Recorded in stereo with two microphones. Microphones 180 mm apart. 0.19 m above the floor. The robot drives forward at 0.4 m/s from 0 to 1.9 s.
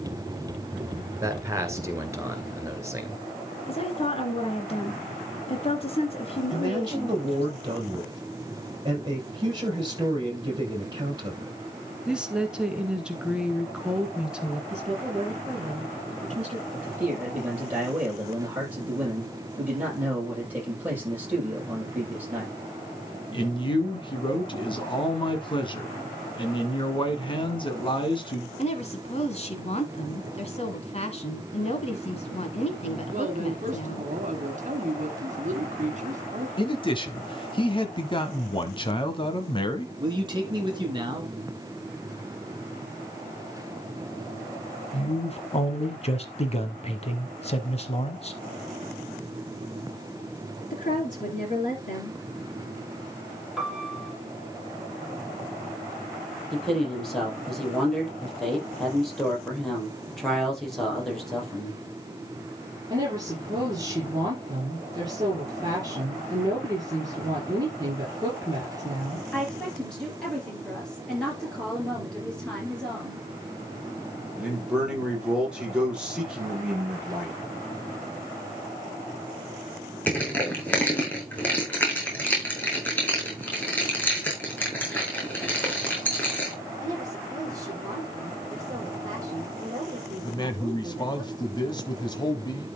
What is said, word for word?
That passed, he went on, unnoticing. As I thought on what I had done, I felt a sense of humiliation. Imagine the war done with, and a future historian giving an account of it. This letter, in a degree, recalled me to it. This letter very frightening. Mister Fear had begun to die away a little in the hearts of the women who did not know what had taken place in the studio on the previous night. In you, he wrote, is all my pleasure, and in your white hands it lies to... I never supposed she'd want them. They're so old-fashioned, and nobody seems to want anything but well, hook first of all, I will tell you that these little creatures are... In addition, he had begotten one child out of Mary. Will you take me with you now? You've only just begun painting, said Miss Lawrence. The crowds would never let them. He pitied himself as he wondered if fate had in store for him the trials he saw others suffering. I never supposed she'd want them. They're so old-fashioned, and nobody seems to want anything but hook mats now. I expect him to do everything for us, and not to call a moment of his time his own. And in burning revolt, he goes seeking the meaning of life. The man who responds to this with his whole being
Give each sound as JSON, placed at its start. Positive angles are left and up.
{"t": 1.2, "sound": "a man speaking", "side_deg": -15, "distance_m": 2.5}
{"t": 3.7, "sound": "a woman speaking", "side_deg": 35, "distance_m": 2.5}
{"t": 6.5, "sound": "a man speaking", "side_deg": -25, "distance_m": 6.5}
{"t": 12.1, "sound": "a woman speaking", "side_deg": -5, "distance_m": 1.8}
{"t": 14.7, "sound": "a woman speaking", "side_deg": -35, "distance_m": 5.5}
{"t": 16.7, "sound": "a man speaking", "side_deg": -10, "distance_m": 7.5}
{"t": 23.3, "sound": "a man speaking", "side_deg": 25, "distance_m": 2.5}
{"t": 28.6, "sound": "a woman speaking", "side_deg": 35, "distance_m": 2.5}
{"t": 33.1, "sound": "a woman speaking", "side_deg": -45, "distance_m": 2.0}
{"t": 36.6, "sound": "a man speaking", "side_deg": 25, "distance_m": 1.3}
{"t": 40.0, "sound": "a man speaking", "side_deg": -25, "distance_m": 3.0}
{"t": 44.9, "sound": "a man speaking", "side_deg": 35, "distance_m": 1.6}
{"t": 50.7, "sound": "a woman speaking", "side_deg": 45, "distance_m": 3.0}
{"t": 53.6, "sound": "a piano", "side_deg": -5, "distance_m": 4.0}
{"t": 56.5, "sound": "a man speaking", "side_deg": 0, "distance_m": 5.0}
{"t": 62.9, "sound": "a woman speaking", "side_deg": -20, "distance_m": 5.5}
{"t": 69.3, "sound": "a woman speaking", "side_deg": 5, "distance_m": 4.0}
{"t": 74.4, "sound": "a man speaking", "side_deg": -5, "distance_m": 5.5}
{"t": 80.1, "sound": "crushing", "side_deg": 10, "distance_m": 4.5}
{"t": 86.8, "sound": "a woman speaking", "side_deg": -20, "distance_m": 7.0}
{"t": 90.2, "sound": "a man speaking", "side_deg": 25, "distance_m": 1.1}